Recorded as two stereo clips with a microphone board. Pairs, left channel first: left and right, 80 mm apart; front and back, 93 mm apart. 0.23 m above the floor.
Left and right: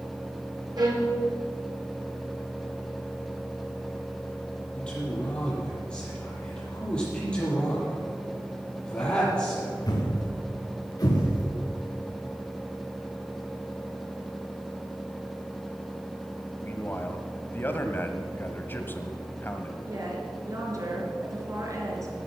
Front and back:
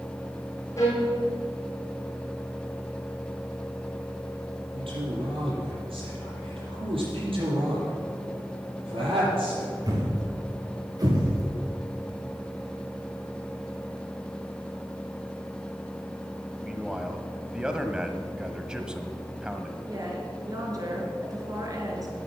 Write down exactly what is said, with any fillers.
Too long, say I. Always be too long. That's Meanwhile, the other men gather gypsum, pounding. Yet, yonder, at the far end,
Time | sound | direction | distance
0.8 | a violin | 55° right | 4.5 m
4.7 | a man speaking | 165° left | 7 m
9.9 | a thud | 135° left | 3.5 m
16.6 | a man speaking | 110° left | 1.2 m
19.9 | a woman speaking | 135° right | 4.5 m